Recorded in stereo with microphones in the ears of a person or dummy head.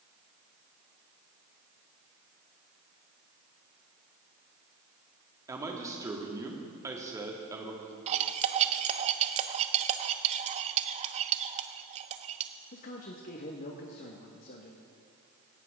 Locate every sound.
5.5 s a man speaking: 15° right (ahead or behind), 2.5 m
8.1 s cutlery clinking: 35° right (ahead or behind), 0.8 m
12.7 s a man speaking: 45° left (ahead or behind), 1.6 m